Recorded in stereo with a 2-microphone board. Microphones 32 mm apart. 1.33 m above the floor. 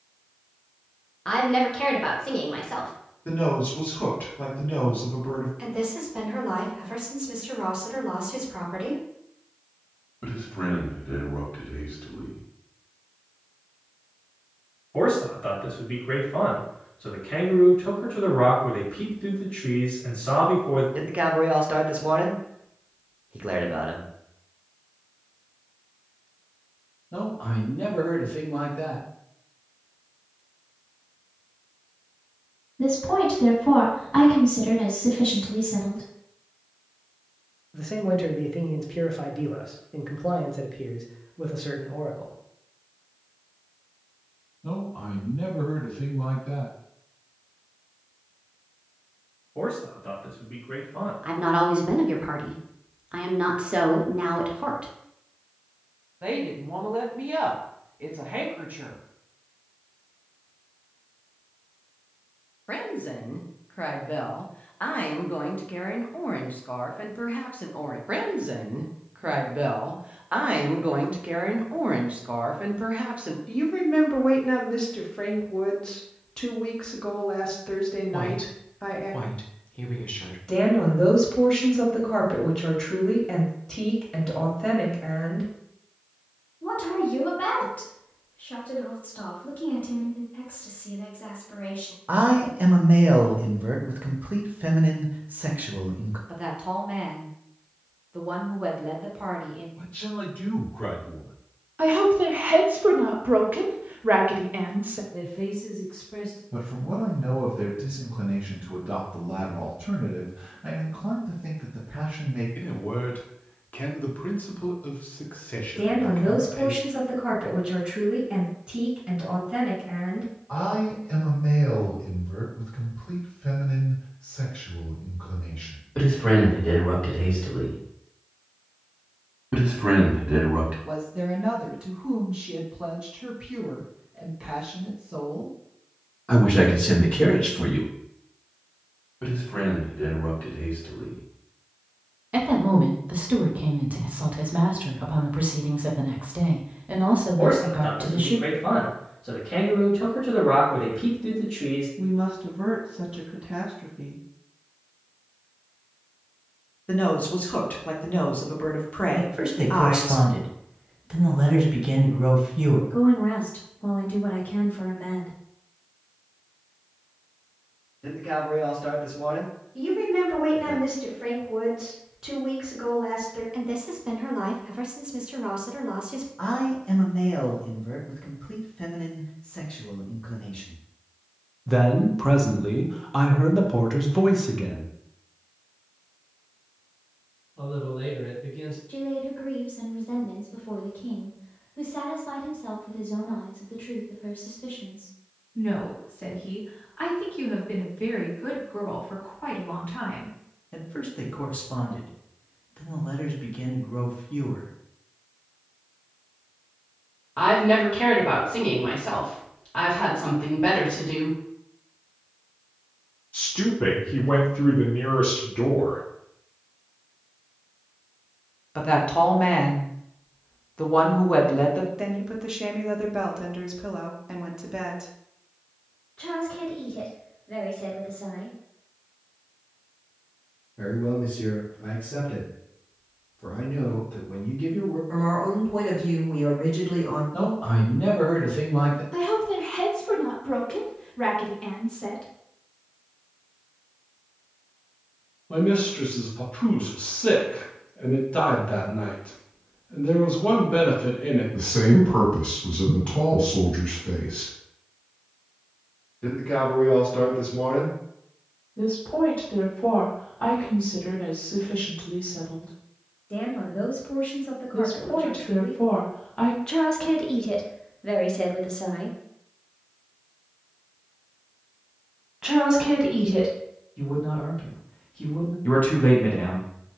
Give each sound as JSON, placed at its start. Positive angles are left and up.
{"t": 1.2, "sound": "a woman speaking", "side_deg": 20, "distance_m": 0.8}
{"t": 3.2, "sound": "a man speaking", "side_deg": 70, "distance_m": 1.2}
{"t": 5.6, "sound": "a woman speaking", "side_deg": -30, "distance_m": 1.3}
{"t": 10.2, "sound": "a man speaking", "side_deg": 70, "distance_m": 1.2}
{"t": 14.9, "sound": "a man speaking", "side_deg": 40, "distance_m": 1.7}
{"t": 20.9, "sound": "a man speaking", "side_deg": -55, "distance_m": 0.5}
{"t": 27.1, "sound": "a man speaking", "side_deg": 65, "distance_m": 1.1}
{"t": 32.8, "sound": "a woman speaking", "side_deg": 35, "distance_m": 2.0}
{"t": 37.7, "sound": "a man speaking", "side_deg": 10, "distance_m": 0.6}
{"t": 44.6, "sound": "a man speaking", "side_deg": 35, "distance_m": 1.9}
{"t": 49.5, "sound": "a man speaking", "side_deg": 55, "distance_m": 1.5}
{"t": 51.2, "sound": "a woman speaking", "side_deg": -40, "distance_m": 0.5}
{"t": 56.2, "sound": "a woman speaking", "side_deg": -70, "distance_m": 0.7}
{"t": 62.7, "sound": "a woman speaking", "side_deg": 65, "distance_m": 0.5}
{"t": 68.1, "sound": "a woman speaking", "side_deg": -45, "distance_m": 0.5}
{"t": 73.5, "sound": "a woman speaking", "side_deg": 25, "distance_m": 0.7}
{"t": 78.1, "sound": "a woman speaking", "side_deg": 45, "distance_m": 0.6}
{"t": 80.5, "sound": "a woman speaking", "side_deg": 20, "distance_m": 0.7}
{"t": 86.6, "sound": "a woman speaking", "side_deg": 60, "distance_m": 1.1}
{"t": 92.1, "sound": "a man speaking", "side_deg": -75, "distance_m": 0.5}
{"t": 96.3, "sound": "a woman speaking", "side_deg": -40, "distance_m": 0.7}
{"t": 99.8, "sound": "a man speaking", "side_deg": 75, "distance_m": 1.2}
{"t": 101.8, "sound": "a woman speaking", "side_deg": -80, "distance_m": 0.5}
{"t": 105.1, "sound": "a woman speaking", "side_deg": 40, "distance_m": 1.8}
{"t": 106.5, "sound": "a man speaking", "side_deg": -50, "distance_m": 0.8}
{"t": 112.5, "sound": "a man speaking", "side_deg": 60, "distance_m": 0.6}
{"t": 115.8, "sound": "a woman speaking", "side_deg": -35, "distance_m": 1.5}
{"t": 120.5, "sound": "a man speaking", "side_deg": 30, "distance_m": 1.7}
{"t": 126.0, "sound": "a man speaking", "side_deg": 30, "distance_m": 1.6}
{"t": 129.5, "sound": "a man speaking", "side_deg": -55, "distance_m": 0.7}
{"t": 130.8, "sound": "a woman speaking", "side_deg": -30, "distance_m": 1.5}
{"t": 136.3, "sound": "a man speaking", "side_deg": 40, "distance_m": 1.0}
{"t": 139.2, "sound": "a man speaking", "side_deg": 65, "distance_m": 1.3}
{"t": 142.3, "sound": "a woman speaking", "side_deg": -60, "distance_m": 0.6}
{"t": 147.4, "sound": "a man speaking", "side_deg": 25, "distance_m": 1.2}
{"t": 152.0, "sound": "a woman speaking", "side_deg": -30, "distance_m": 1.6}
{"t": 156.9, "sound": "a man speaking", "side_deg": 65, "distance_m": 0.7}
{"t": 159.2, "sound": "a man speaking", "side_deg": -30, "distance_m": 0.9}
{"t": 162.9, "sound": "a woman speaking", "side_deg": 75, "distance_m": 0.8}
{"t": 168.0, "sound": "a man speaking", "side_deg": 30, "distance_m": 1.3}
{"t": 169.8, "sound": "a woman speaking", "side_deg": -20, "distance_m": 1.1}
{"t": 173.5, "sound": "a woman speaking", "side_deg": -35, "distance_m": 0.6}
{"t": 176.4, "sound": "a man speaking", "side_deg": 30, "distance_m": 1.0}
{"t": 181.7, "sound": "a man speaking", "side_deg": 5, "distance_m": 0.6}
{"t": 187.6, "sound": "a man speaking", "side_deg": 30, "distance_m": 1.8}
{"t": 188.9, "sound": "a woman speaking", "side_deg": 75, "distance_m": 1.0}
{"t": 195.6, "sound": "a woman speaking", "side_deg": 75, "distance_m": 1.5}
{"t": 200.7, "sound": "a man speaking", "side_deg": 50, "distance_m": 0.7}
{"t": 207.4, "sound": "a woman speaking", "side_deg": 40, "distance_m": 1.6}
{"t": 213.3, "sound": "a man speaking", "side_deg": 70, "distance_m": 0.6}
{"t": 218.8, "sound": "a woman speaking", "side_deg": 40, "distance_m": 0.6}
{"t": 222.0, "sound": "a woman speaking", "side_deg": -20, "distance_m": 0.5}
{"t": 226.2, "sound": "a woman speaking", "side_deg": 25, "distance_m": 1.6}
{"t": 230.8, "sound": "a man speaking", "side_deg": 65, "distance_m": 1.1}
{"t": 235.1, "sound": "a woman speaking", "side_deg": 15, "distance_m": 1.5}
{"t": 237.3, "sound": "a man speaking", "side_deg": 40, "distance_m": 1.5}
{"t": 239.1, "sound": "a woman speaking", "side_deg": 25, "distance_m": 1.0}
{"t": 245.5, "sound": "a man speaking", "side_deg": 45, "distance_m": 0.9}
{"t": 251.5, "sound": "a man speaking", "side_deg": 35, "distance_m": 1.9}
{"t": 256.2, "sound": "a man speaking", "side_deg": 35, "distance_m": 0.9}
{"t": 258.8, "sound": "a woman speaking", "side_deg": 70, "distance_m": 1.1}
{"t": 263.3, "sound": "a woman speaking", "side_deg": 60, "distance_m": 0.8}
{"t": 264.7, "sound": "a woman speaking", "side_deg": 35, "distance_m": 0.9}
{"t": 266.7, "sound": "a woman speaking", "side_deg": 20, "distance_m": 0.5}
{"t": 272.4, "sound": "a woman speaking", "side_deg": -25, "distance_m": 0.9}
{"t": 274.0, "sound": "a man speaking", "side_deg": 20, "distance_m": 1.4}
{"t": 275.6, "sound": "a man speaking", "side_deg": 70, "distance_m": 0.9}